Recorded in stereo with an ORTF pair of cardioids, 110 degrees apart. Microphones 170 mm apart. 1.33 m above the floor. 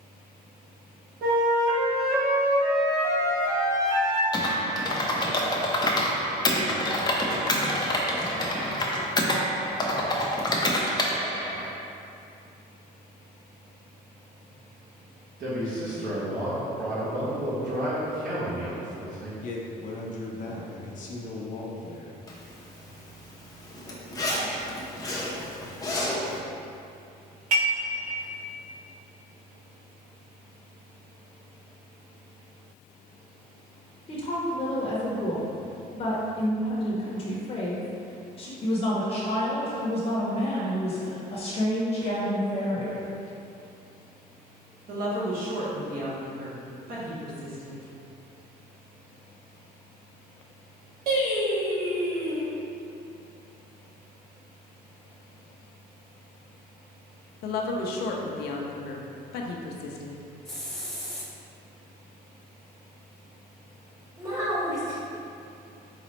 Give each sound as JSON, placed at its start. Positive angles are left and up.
{"t": 1.2, "sound": "a flute", "azimuth_deg": -65, "distance_m": 1.4}
{"t": 4.3, "sound": "typing on a keyboard", "azimuth_deg": 25, "distance_m": 0.7}
{"t": 15.4, "sound": "a man speaking", "azimuth_deg": -55, "distance_m": 1.5}
{"t": 19.4, "sound": "a man speaking", "azimuth_deg": 50, "distance_m": 0.7}
{"t": 22.3, "sound": "a zipper", "azimuth_deg": 20, "distance_m": 0.8}
{"t": 27.5, "sound": "dishes clattering", "azimuth_deg": -55, "distance_m": 1.8}
{"t": 34.1, "sound": "a woman speaking", "azimuth_deg": 30, "distance_m": 1.0}
{"t": 38.6, "sound": "a woman speaking", "azimuth_deg": 35, "distance_m": 1.1}
{"t": 44.9, "sound": "a woman speaking", "azimuth_deg": -55, "distance_m": 1.7}
{"t": 51.1, "sound": "singing", "azimuth_deg": -65, "distance_m": 1.8}
{"t": 57.4, "sound": "a woman speaking", "azimuth_deg": 70, "distance_m": 0.7}
{"t": 60.5, "sound": "a hiss", "azimuth_deg": 0, "distance_m": 0.8}
{"t": 64.2, "sound": "a child speaking", "azimuth_deg": -20, "distance_m": 1.7}